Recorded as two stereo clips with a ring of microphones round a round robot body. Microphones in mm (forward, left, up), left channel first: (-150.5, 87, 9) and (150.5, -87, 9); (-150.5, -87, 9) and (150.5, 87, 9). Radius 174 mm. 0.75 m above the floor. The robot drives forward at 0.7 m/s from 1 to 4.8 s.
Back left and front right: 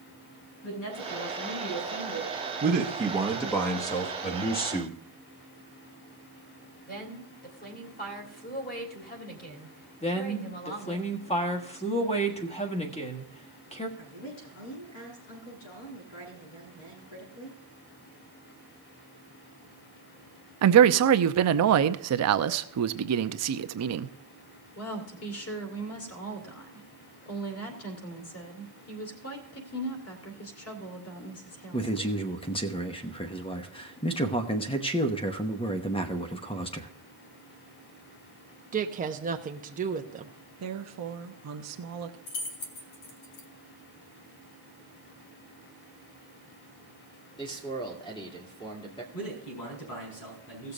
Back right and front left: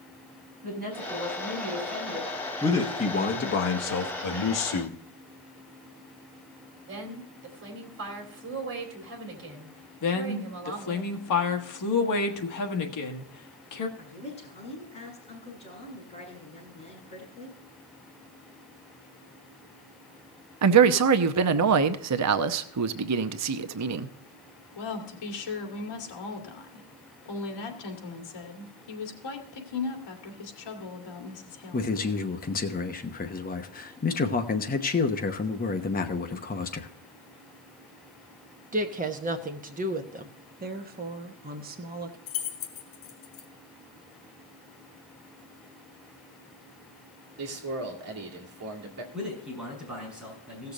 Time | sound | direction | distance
0.6 | a woman speaking | 95° left | 6 m
2.6 | a man speaking | 70° right | 1.2 m
6.9 | a woman speaking | 85° left | 3.5 m
10.0 | a woman speaking | 140° right | 1.5 m
14.0 | a woman speaking | 135° left | 7 m
20.6 | a man speaking | straight ahead | 0.7 m
24.8 | a woman speaking | 160° right | 2.5 m
31.7 | a man speaking | 160° right | 1.0 m
38.7 | a woman speaking | straight ahead | 0.9 m
40.6 | a woman speaking | 25° right | 0.9 m
42.3 | keys jangling | 155° left | 1.4 m
47.4 | a man speaking | 75° left | 2.5 m
49.1 | a man speaking | 115° left | 5.5 m